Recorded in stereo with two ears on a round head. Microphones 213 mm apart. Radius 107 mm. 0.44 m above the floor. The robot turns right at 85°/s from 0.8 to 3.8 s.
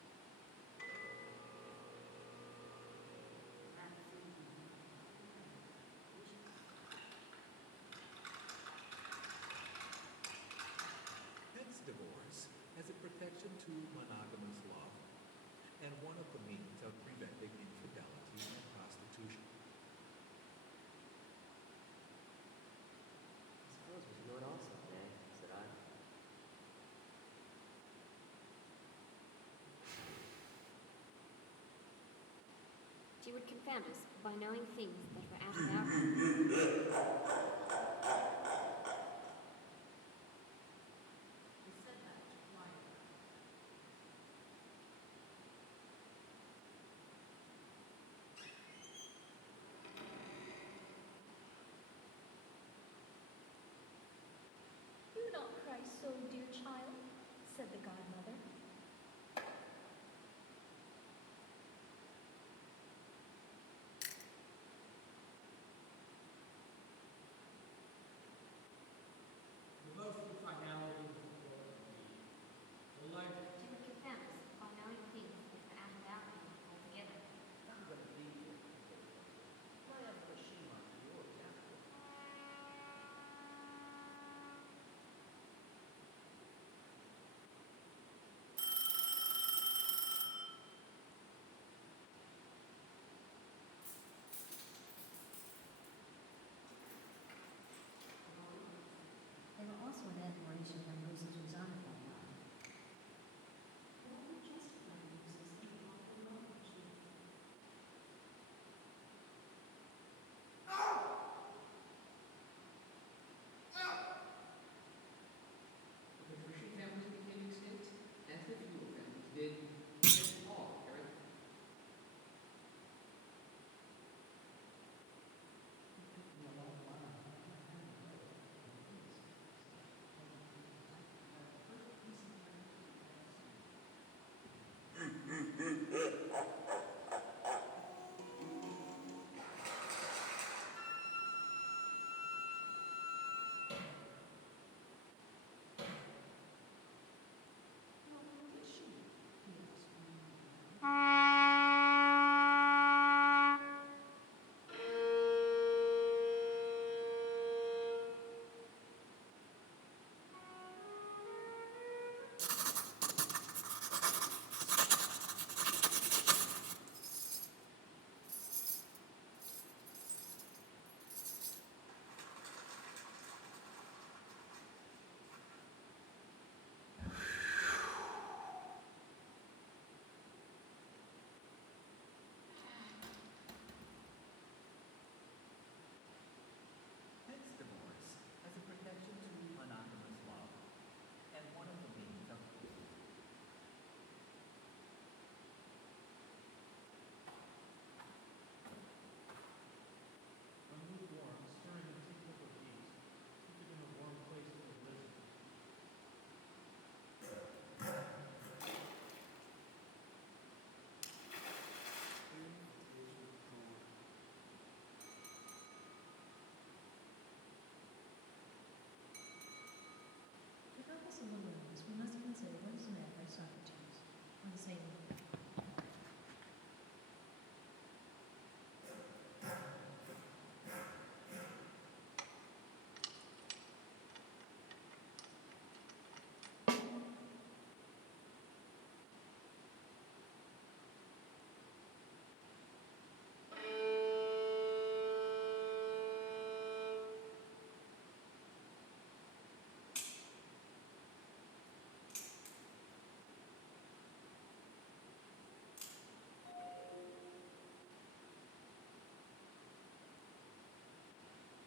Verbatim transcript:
Hence divorce as a protection to monogamous love, and one of the means of preventing infidelity and prostitution. I suppose we should know it all someday, said I. She would confound us by knowing things that were out of our realm. Do not cry so, dear child, said the godmother. The love for finality before the the life. She would confound us by knowing things that were out of our realm altogether. I'm going to leave you. Why am Kashima your temple? They were also an admiration for Moses was on at that time. What would justify Moses in the awful love of Jesus? The Christian families became extinct, as the feudal families did, against all heredity. Regardless of the rules, we must consider what is meant by Socrates on saying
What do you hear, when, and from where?
0.8 s a microwave: 110° left, 1.9 m; by 3.4 s 25° right, 1.9 m
3.5 s a woman speaking: 70° right (ahead or behind), 4 m; by 6.4 s 50° right (ahead or behind), 4 m
6.5 s typing on a keyboard: 70° right (ahead or behind), 3.5 m
11.5 s a man speaking: 35° right (ahead or behind), 1.2 m
18.4 s tape being pulled: 45° right (ahead or behind), 3 m
23.6 s a man speaking: 20° right (ahead or behind), 1.3 m
29.6 s a whoosh: 40° right (ahead or behind), 0.7 m
33.2 s a woman speaking: 25° left (ahead or behind), 0.8 m
35.0 s laughter: 50° right (ahead or behind), 4.5 m
41.6 s a woman speaking: 20° right (ahead or behind), 4.5 m
48.4 s a squeak: 30° left (ahead or behind), 3 m
55.1 s a woman speaking: 5° left (ahead or behind), 1.9 m
59.4 s chopping: 25° left (ahead or behind), 1.9 m
64.0 s chewing: 45° left (ahead or behind), 0.9 m
69.8 s a man speaking: 55° right (ahead or behind), 5 m
73.6 s a woman speaking: 5° left (ahead or behind), 3.5 m
77.7 s a man speaking: 25° right (ahead or behind), 1.9 m
81.9 s a trumpet: 20° left (ahead or behind), 1.8 m
88.6 s a phone ringing: 40° right (ahead or behind), 1.8 m
93.8 s keys jangling: 5° left (ahead or behind), 5 m
98.2 s a woman speaking: 30° left (ahead or behind), 5 m
99.6 s a woman speaking: 10° right (ahead or behind), 3 m
102.6 s a finger snap: 60° right (ahead or behind), 3 m
104.0 s a woman speaking: 50° right (ahead or behind), 5 m
110.7 s a shout: 10° left (ahead or behind), 4 m
116.2 s a man speaking: 5° right (ahead or behind), 5 m
120.0 s a clunk: 65° right (ahead or behind), 0.6 m
126.0 s a man speaking: centre (ahead or behind), 2.5 m
131.2 s a man speaking: centre (ahead or behind), 3.5 m
134.4 s laughter: 10° right (ahead or behind), 1.4 m
137.8 s a guitar: 65° right (ahead or behind), 3.5 m
139.3 s crushing: 65° right (ahead or behind), 5 m
140.7 s a flute: 5° right (ahead or behind), 5 m
143.7 s hammering: 45° right (ahead or behind), 3.5 m
148.1 s a woman speaking: 60° right (ahead or behind), 2.5 m
150.8 s a trumpet: 10° left (ahead or behind), 0.7 m
154.7 s a violin: centre (ahead or behind), 5.5 m
160.3 s a flute: 50° right (ahead or behind), 2.5 m
162.4 s writing: 65° right (ahead or behind), 0.8 m
166.9 s cutlery clinking: 15° right (ahead or behind), 0.6 m
171.9 s crushing: 75° right (ahead or behind), 1.9 m
177.0 s a whoosh: 5° right (ahead or behind), 1.1 m
182.5 s a squeak: 20° right (ahead or behind), 1.0 m
187.3 s a man speaking: 5° left (ahead or behind), 2.5 m
192.6 s writing: 40° right (ahead or behind), 6.5 m
197.3 s footsteps: 55° right (ahead or behind), 4.5 m; by 199.6 s 40° right (ahead or behind), 3 m
200.7 s a man speaking: 35° right (ahead or behind), 1.9 m
207.2 s sawing: 45° left (ahead or behind), 4 m
208.6 s a splash: 30° left (ahead or behind), 2 m
212.3 s a drawer: 70° right (ahead or behind), 1.1 m
215.0 s a clink: 50° right (ahead or behind), 4.5 m
220.7 s a woman speaking: 40° right (ahead or behind), 2.5 m
225.1 s running footsteps: 40° right (ahead or behind), 0.5 m; by 226.5 s 55° right (ahead or behind), 2.0 m
228.8 s sawing: 30° right (ahead or behind), 5 m
232.2 s keys jangling: 55° right (ahead or behind), 0.8 m
236.7 s a snare drum: 70° right (ahead or behind), 0.7 m
243.5 s a violin: 15° right (ahead or behind), 3 m
249.9 s a crack: 5° left (ahead or behind), 4 m
256.4 s a ringtone: 50° left (ahead or behind), 1.7 m